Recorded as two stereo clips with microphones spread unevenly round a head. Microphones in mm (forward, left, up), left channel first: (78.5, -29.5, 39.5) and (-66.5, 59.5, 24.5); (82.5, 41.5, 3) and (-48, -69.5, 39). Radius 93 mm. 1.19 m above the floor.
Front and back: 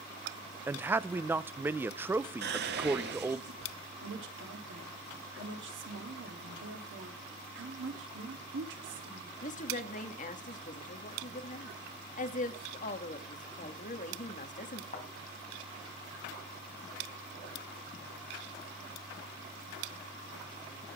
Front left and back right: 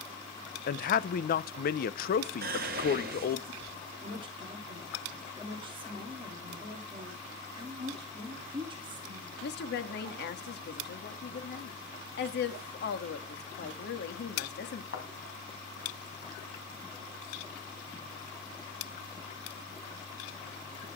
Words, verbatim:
And had we not many a trophy, according to old... Mister Redmayne asked his visitor what he would have, as if, although it was quite early, he must listen.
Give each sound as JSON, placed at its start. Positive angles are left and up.
{"t": 0.7, "sound": "a man speaking", "azimuth_deg": 70, "distance_m": 0.6}
{"t": 2.4, "sound": "whispering", "azimuth_deg": 175, "distance_m": 1.7}
{"t": 4.0, "sound": "a woman speaking", "azimuth_deg": 155, "distance_m": 3.0}
{"t": 9.4, "sound": "a woman speaking", "azimuth_deg": 15, "distance_m": 1.7}
{"t": 14.9, "sound": "a thud", "azimuth_deg": 15, "distance_m": 3.5}